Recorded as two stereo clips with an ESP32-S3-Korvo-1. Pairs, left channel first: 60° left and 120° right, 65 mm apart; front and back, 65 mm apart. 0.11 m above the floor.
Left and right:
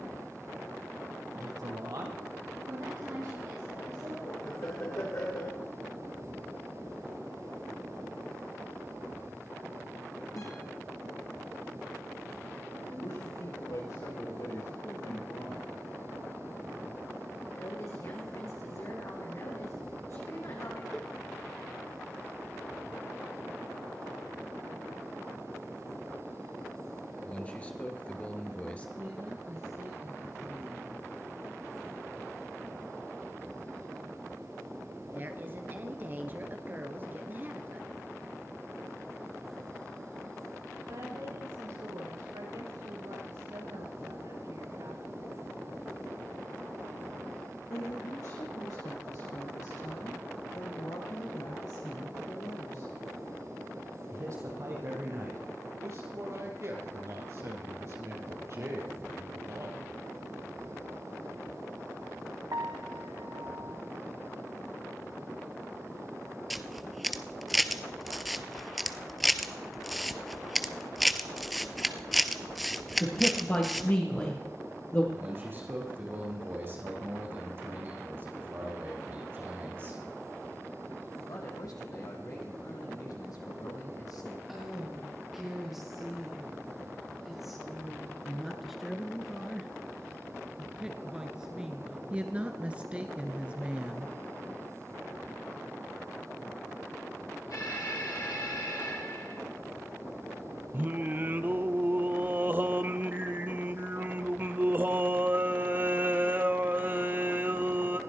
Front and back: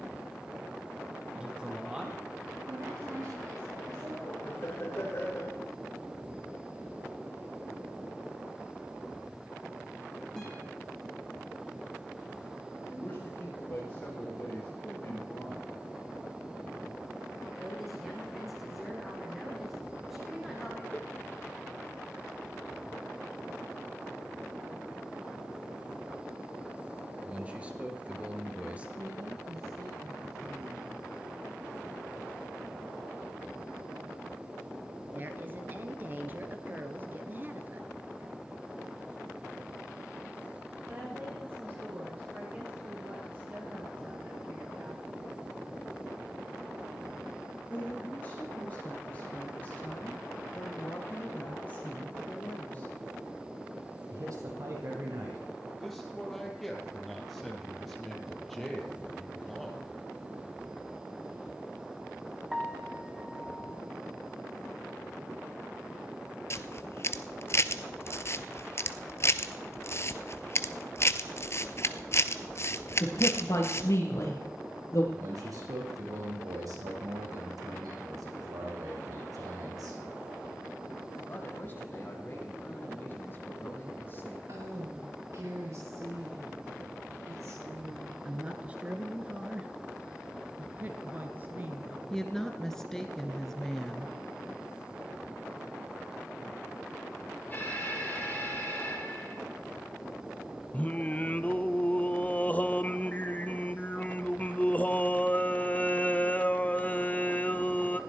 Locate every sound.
1.4 s a man speaking: 105° right, 4 m
2.7 s a woman speaking: 150° right, 5 m
4.2 s laughter: 45° left, 4 m
10.4 s a guitar: 80° left, 5 m
12.7 s a man speaking: 60° left, 8 m
17.6 s a woman speaking: 90° left, 6 m
20.9 s a cowbell: 20° right, 1.3 m
27.2 s a man speaking: 120° left, 2 m
29.0 s a woman speaking: 160° right, 2.5 m
35.1 s a woman speaking: 150° right, 1.5 m
40.9 s a woman speaking: 125° right, 7.5 m
47.7 s a woman speaking: 60° left, 6 m
54.1 s a man speaking: 155° right, 4.5 m
55.8 s a man speaking: 85° right, 3.5 m
62.5 s a piano: 95° right, 1.8 m
66.5 s a camera shutter: 30° right, 0.8 m
73.0 s a man speaking: 10° left, 3 m
75.1 s a man speaking: 170° right, 5 m
81.3 s a man speaking: 55° left, 4 m
84.5 s a woman speaking: 155° left, 7.5 m
88.2 s a man speaking: 155° left, 1.2 m
90.6 s a man speaking: 175° left, 1.3 m
92.1 s a woman speaking: 70° right, 1.2 m
97.5 s an alarm: 55° left, 4.5 m
100.7 s singing: 65° right, 0.6 m